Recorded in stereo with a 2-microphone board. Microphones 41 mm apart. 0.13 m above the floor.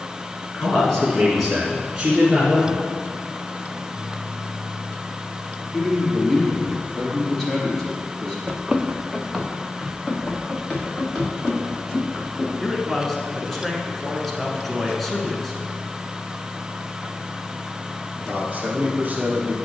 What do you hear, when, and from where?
0.5 s a man speaking: 15° left (ahead or behind), 1.7 m; by 2.8 s 20° right (ahead or behind), 2 m
5.7 s a man speaking: 10° left (ahead or behind), 2.5 m
8.5 s running footsteps: 30° right (ahead or behind), 0.6 m; by 12.5 s 20° left (ahead or behind), 4.5 m
12.6 s a man speaking: centre (ahead or behind), 1.2 m
18.2 s a man speaking: 35° right (ahead or behind), 1.3 m